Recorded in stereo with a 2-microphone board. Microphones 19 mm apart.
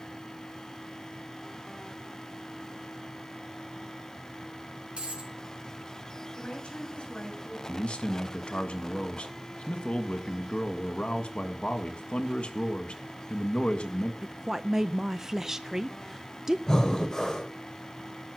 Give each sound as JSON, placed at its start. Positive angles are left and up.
{"t": 5.0, "sound": "a dropped coin", "side_deg": -60, "distance_m": 3.0}
{"t": 6.4, "sound": "a woman speaking", "side_deg": 65, "distance_m": 7.5}
{"t": 7.7, "sound": "a man speaking", "side_deg": 55, "distance_m": 1.7}
{"t": 14.2, "sound": "a woman speaking", "side_deg": -25, "distance_m": 0.5}
{"t": 16.7, "sound": "breathing", "side_deg": 25, "distance_m": 2.5}